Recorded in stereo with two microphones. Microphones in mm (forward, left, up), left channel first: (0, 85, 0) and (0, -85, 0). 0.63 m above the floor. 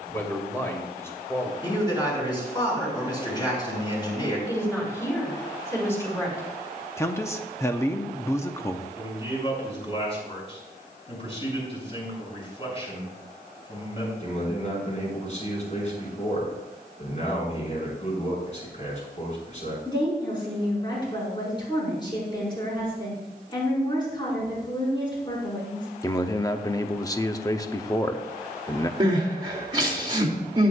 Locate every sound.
0.1 s a man speaking: 15° left (ahead or behind), 2.5 m
1.6 s a man speaking: 25° left (ahead or behind), 6.5 m
4.5 s a woman speaking: 15° left (ahead or behind), 4.5 m
7.0 s a man speaking: 15° left (ahead or behind), 0.8 m
9.0 s a man speaking: 35° left (ahead or behind), 6.5 m
14.2 s a man speaking: 45° left (ahead or behind), 5.5 m
19.9 s a woman speaking: 30° left (ahead or behind), 5.5 m
26.0 s a man speaking: 20° left (ahead or behind), 0.8 m
29.0 s crying: 30° right (ahead or behind), 2.5 m